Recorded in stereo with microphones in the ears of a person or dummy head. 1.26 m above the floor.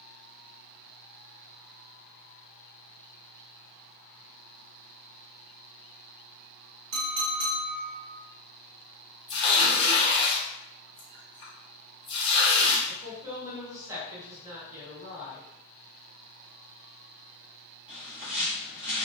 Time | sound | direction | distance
6.9 | a clink | 55° right (ahead or behind) | 0.9 m
9.3 | tearing paper | 30° left (ahead or behind) | 0.9 m
12.9 | a woman speaking | 15° right (ahead or behind) | 1.5 m
17.9 | a bird | 10° right (ahead or behind) | 1.1 m